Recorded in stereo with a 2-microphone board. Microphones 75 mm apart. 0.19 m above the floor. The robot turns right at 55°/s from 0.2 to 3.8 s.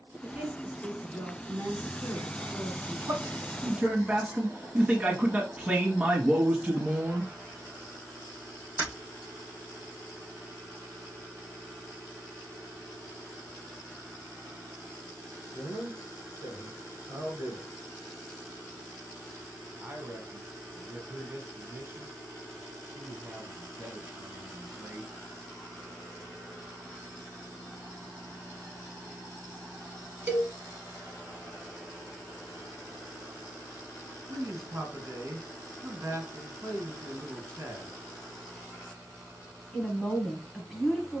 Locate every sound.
0.2 s a woman speaking: 30° right, 2 m; by 3.0 s 120° left, 2 m
3.1 s a man speaking: 70° right, 1.5 m; by 7.3 s 30° right, 1.5 m
8.8 s breaking glass: 25° right (ahead or behind), 2.5 m
15.5 s a man speaking: 50° right (ahead or behind), 2.5 m
19.8 s a man speaking: 30° right (ahead or behind), 1.3 m
30.3 s a cowbell: 25° right (ahead or behind), 0.8 m
34.3 s a man speaking: 45° right (ahead or behind), 2 m
39.7 s a woman speaking: centre (ahead or behind), 1.4 m